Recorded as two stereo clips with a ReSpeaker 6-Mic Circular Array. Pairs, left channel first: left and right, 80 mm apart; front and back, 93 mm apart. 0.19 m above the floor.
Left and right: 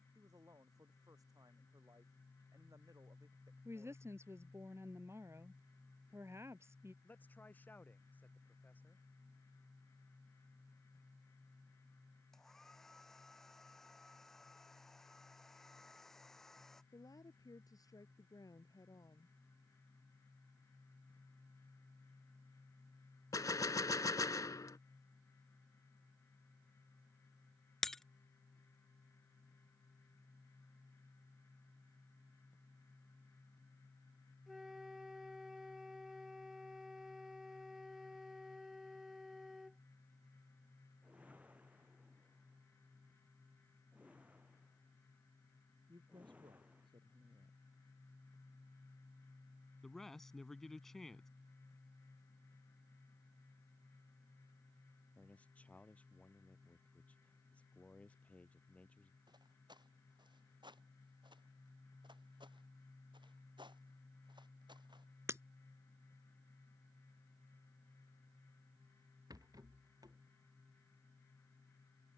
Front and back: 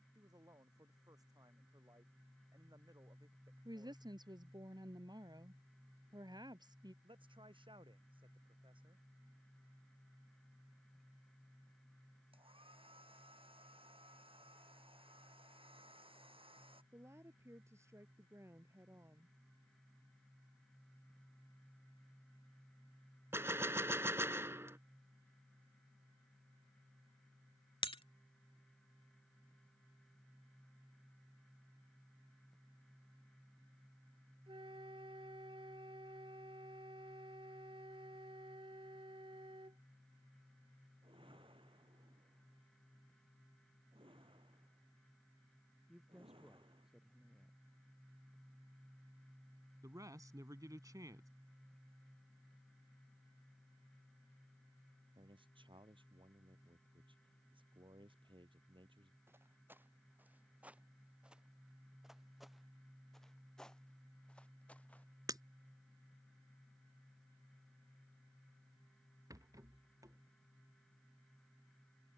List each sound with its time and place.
0.1 s a man speaking: 130° right
3.6 s a woman speaking: 145° right
7.0 s a man speaking: 155° left
12.3 s a hair dryer: 175° left
16.9 s a woman speaking: 125° left
23.3 s a gunshot: 120° left
27.8 s breaking glass: 5° left
34.5 s a flute: 175° right
41.0 s a whoosh: 165° right
45.9 s a woman speaking: 95° right
49.8 s a man speaking: 170° left
55.1 s a man speaking: 160° left
59.3 s footsteps: 115° right; by 65.2 s 75° right
65.3 s breaking glass: 140° right
69.3 s a rattle: 130° right